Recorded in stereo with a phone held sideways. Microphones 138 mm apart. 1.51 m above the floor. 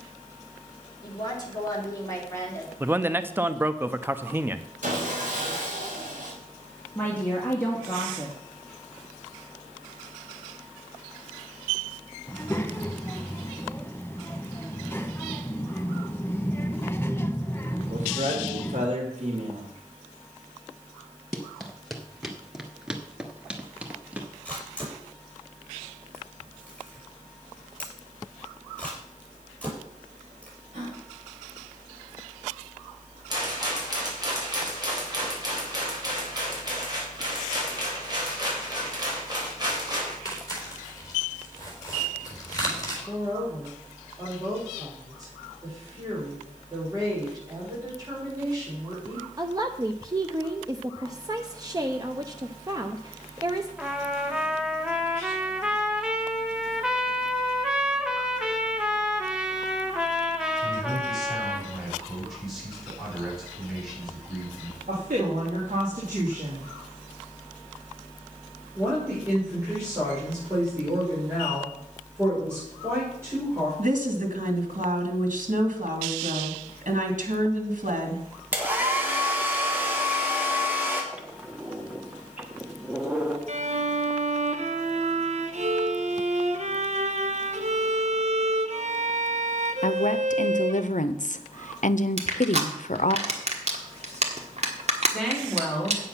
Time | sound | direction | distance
1.0 | a woman speaking | 30° left (ahead or behind) | 3 m
2.8 | a man speaking | 15° right (ahead or behind) | 0.7 m
4.8 | sawing | 65° right (ahead or behind) | 4.5 m
7.0 | a woman speaking | 15° left (ahead or behind) | 2 m
12.3 | a child speaking | 15° left (ahead or behind) | 1.2 m
17.9 | a man speaking | 60° right (ahead or behind) | 2 m
21.3 | running footsteps | 5° left (ahead or behind) | 1.9 m
24.4 | a camera shutter | 10° left (ahead or behind) | 6 m
30.7 | a gasp | 55° right (ahead or behind) | 6 m
33.3 | a rattle | 30° right (ahead or behind) | 4.5 m
40.2 | tearing paper | 25° left (ahead or behind) | 4 m
43.0 | a woman speaking | 25° right (ahead or behind) | 6 m
49.4 | a woman speaking | 25° right (ahead or behind) | 0.7 m
53.8 | a trumpet | 5° right (ahead or behind) | 1.2 m
60.6 | a man speaking | centre (ahead or behind) | 6.5 m
64.9 | a woman speaking | 75° right (ahead or behind) | 3.5 m
68.8 | a woman speaking | 20° right (ahead or behind) | 5.5 m
73.8 | a woman speaking | 70° right (ahead or behind) | 2.5 m
78.5 | a hair dryer | 15° right (ahead or behind) | 1.8 m
81.1 | a squeak | 10° right (ahead or behind) | 1.1 m
83.5 | a violin | 55° right (ahead or behind) | 0.9 m
89.8 | a woman speaking | 65° left (ahead or behind) | 0.7 m
92.2 | crushing | 50° right (ahead or behind) | 1.5 m
95.1 | a woman speaking | centre (ahead or behind) | 4 m